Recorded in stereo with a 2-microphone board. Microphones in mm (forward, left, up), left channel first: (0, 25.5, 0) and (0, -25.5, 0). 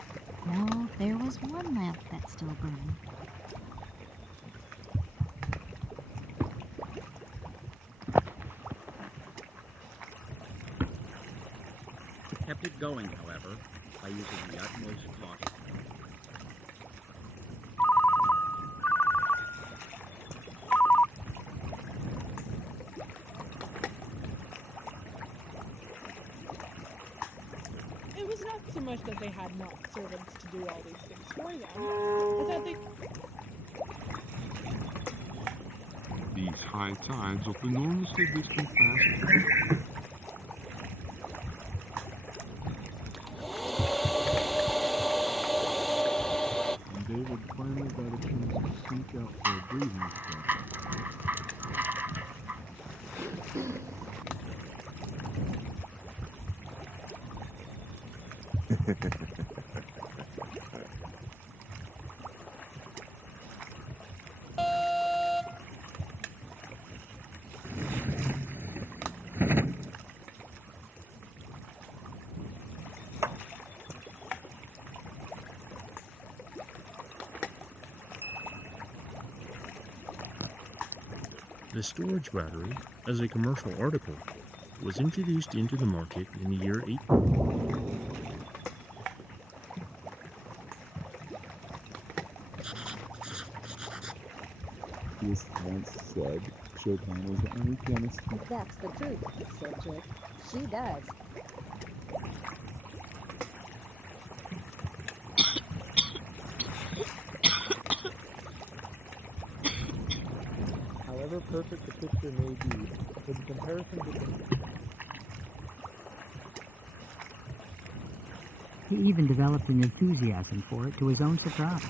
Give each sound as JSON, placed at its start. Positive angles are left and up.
{"t": 0.5, "sound": "a woman speaking", "side_deg": 15}
{"t": 6.4, "sound": "a thud", "side_deg": -40}
{"t": 12.5, "sound": "a man speaking", "side_deg": -25}
{"t": 17.8, "sound": "a ringtone", "side_deg": 40}
{"t": 21.2, "sound": "whispering", "side_deg": -55}
{"t": 28.1, "sound": "a woman speaking", "side_deg": -5}
{"t": 31.8, "sound": "a violin", "side_deg": -70}
{"t": 36.4, "sound": "a man speaking", "side_deg": -30}
{"t": 38.2, "sound": "a bird", "side_deg": -65}
{"t": 43.1, "sound": "a hair dryer", "side_deg": 10}
{"t": 46.9, "sound": "a man speaking", "side_deg": 20}
{"t": 49.4, "sound": "a rattle", "side_deg": -40}
{"t": 53.1, "sound": "throat clearing", "side_deg": -75}
{"t": 58.7, "sound": "laughter", "side_deg": -70}
{"t": 64.6, "sound": "an alarm", "side_deg": 5}
{"t": 67.6, "sound": "a drawer", "side_deg": -50}
{"t": 73.2, "sound": "a clap", "side_deg": -55}
{"t": 78.2, "sound": "a clink", "side_deg": -55}
{"t": 80.2, "sound": "chewing", "side_deg": -45}
{"t": 81.7, "sound": "a man speaking", "side_deg": 0}
{"t": 87.1, "sound": "an explosion", "side_deg": -45}
{"t": 92.6, "sound": "writing", "side_deg": -20}
{"t": 95.2, "sound": "a man speaking", "side_deg": -60}
{"t": 98.5, "sound": "a woman speaking", "side_deg": -10}
{"t": 105.4, "sound": "a cough", "side_deg": -25}
{"t": 111.1, "sound": "a man speaking", "side_deg": -30}
{"t": 114.5, "sound": "a splash", "side_deg": -30}
{"t": 118.9, "sound": "a man speaking", "side_deg": -45}